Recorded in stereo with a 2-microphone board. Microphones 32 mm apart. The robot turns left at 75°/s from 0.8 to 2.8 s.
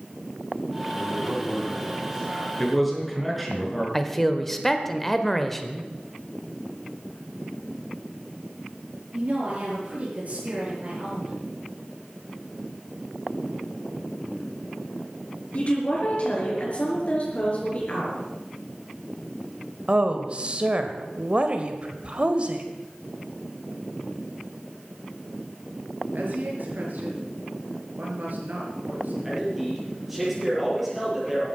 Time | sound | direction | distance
0.9 | a man speaking | 80° left | 6.5 m
2.6 | a man speaking | 15° left (ahead or behind) | 4.5 m
3.9 | a man speaking | 5° left (ahead or behind) | 1.5 m
9.1 | a woman speaking | 50° right (ahead or behind) | 6.5 m
15.5 | a woman speaking | 45° left (ahead or behind) | 6 m
19.9 | a woman speaking | 40° right (ahead or behind) | 1.7 m
26.1 | a woman speaking | 65° right (ahead or behind) | 5 m
29.2 | a man speaking | 5° right (ahead or behind) | 6.5 m